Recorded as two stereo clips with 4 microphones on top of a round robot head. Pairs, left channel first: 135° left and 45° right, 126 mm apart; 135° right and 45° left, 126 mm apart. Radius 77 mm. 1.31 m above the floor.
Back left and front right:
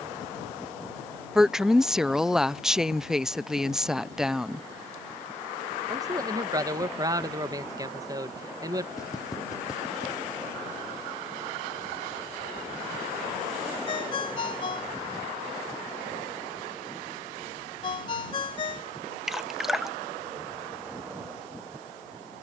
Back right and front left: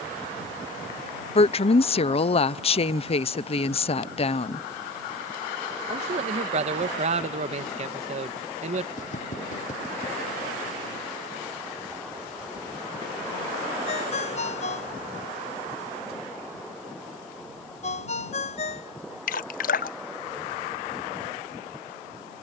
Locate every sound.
1.4 s a woman speaking: 130° right
5.9 s a man speaking: 15° left
9.0 s footsteps: 160° right; by 10.2 s 165° right
13.9 s a ringtone: 170° right
19.3 s dripping: 135° right